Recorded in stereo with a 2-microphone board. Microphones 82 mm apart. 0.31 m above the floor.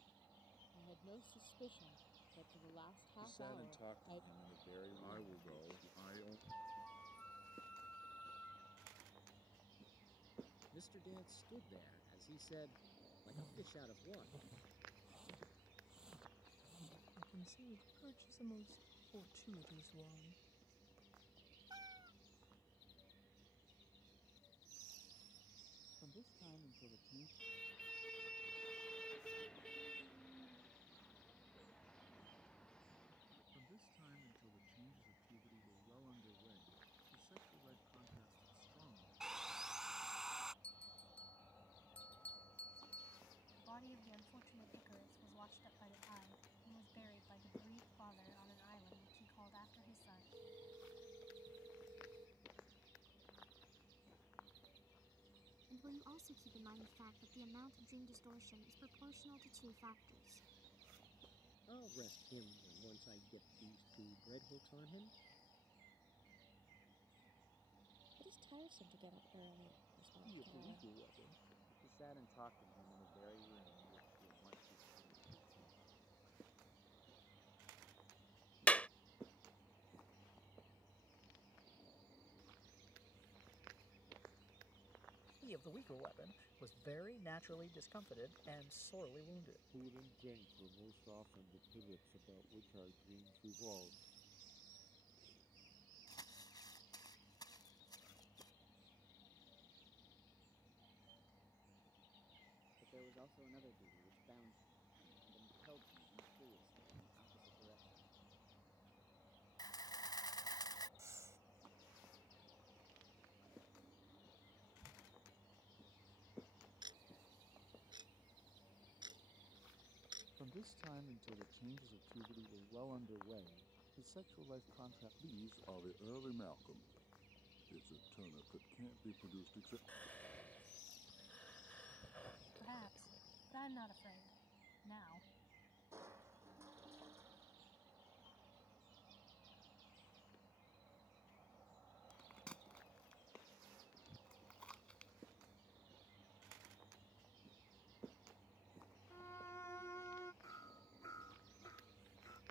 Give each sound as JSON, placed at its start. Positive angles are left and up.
{"t": 0.7, "sound": "a woman speaking", "side_deg": 80}
{"t": 3.2, "sound": "a man speaking", "side_deg": 65}
{"t": 4.9, "sound": "a man speaking", "side_deg": 55}
{"t": 6.5, "sound": "a flute", "side_deg": 15}
{"t": 10.7, "sound": "a man speaking", "side_deg": 55}
{"t": 13.3, "sound": "a whoosh", "side_deg": -10}
{"t": 17.2, "sound": "a woman speaking", "side_deg": 35}
{"t": 21.7, "sound": "a cat meowing", "side_deg": -60}
{"t": 26.0, "sound": "a man speaking", "side_deg": 35}
{"t": 27.4, "sound": "a car horn", "side_deg": 10}
{"t": 33.5, "sound": "a man speaking", "side_deg": -10}
{"t": 39.2, "sound": "sawing", "side_deg": -5}
{"t": 40.6, "sound": "a bell", "side_deg": 20}
{"t": 43.6, "sound": "a woman speaking", "side_deg": 35}
{"t": 50.3, "sound": "a phone ringing", "side_deg": -75}
{"t": 55.7, "sound": "a woman speaking", "side_deg": -45}
{"t": 61.7, "sound": "a man speaking", "side_deg": 75}
{"t": 68.2, "sound": "a woman speaking", "side_deg": -80}
{"t": 70.2, "sound": "a man speaking", "side_deg": 80}
{"t": 71.8, "sound": "a man speaking", "side_deg": 30}
{"t": 78.7, "sound": "a clap", "side_deg": 15}
{"t": 85.4, "sound": "a man speaking", "side_deg": 30}
{"t": 89.7, "sound": "a man speaking", "side_deg": -30}
{"t": 96.1, "sound": "crumpling", "side_deg": 55}
{"t": 102.8, "sound": "a man speaking", "side_deg": -10}
{"t": 109.6, "sound": "a camera shutter", "side_deg": 55}
{"t": 111.0, "sound": "breathing", "side_deg": -40}
{"t": 114.8, "sound": "a thud", "side_deg": 30}
{"t": 116.8, "sound": "ticking", "side_deg": -70}
{"t": 120.4, "sound": "a man speaking", "side_deg": -50}
{"t": 125.2, "sound": "a man speaking", "side_deg": 30}
{"t": 129.9, "sound": "whispering", "side_deg": 20}
{"t": 132.6, "sound": "a woman speaking", "side_deg": 55}
{"t": 135.9, "sound": "crushing", "side_deg": -35}
{"t": 142.1, "sound": "a bell", "side_deg": 15}
{"t": 149.1, "sound": "a violin", "side_deg": 30}
{"t": 150.4, "sound": "hammering", "side_deg": 40}